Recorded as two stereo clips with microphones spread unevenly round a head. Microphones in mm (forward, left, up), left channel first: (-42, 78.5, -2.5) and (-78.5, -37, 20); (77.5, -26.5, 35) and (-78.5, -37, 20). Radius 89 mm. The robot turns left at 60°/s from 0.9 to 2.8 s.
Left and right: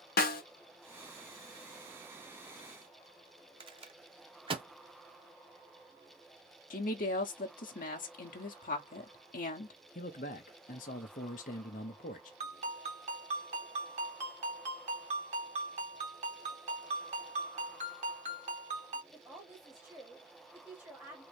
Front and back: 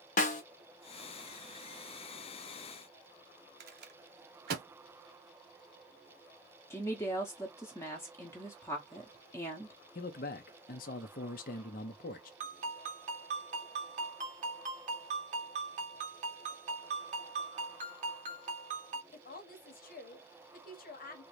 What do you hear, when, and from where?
0.2 s a snare drum: 55° left, 0.5 m
3.6 s a rattle: 150° right, 1.0 m
6.7 s a woman speaking: 80° left, 0.8 m
9.9 s a man speaking: 45° left, 0.6 m
12.4 s a ringtone: 130° right, 1.9 m
19.1 s a woman speaking: 25° right, 1.2 m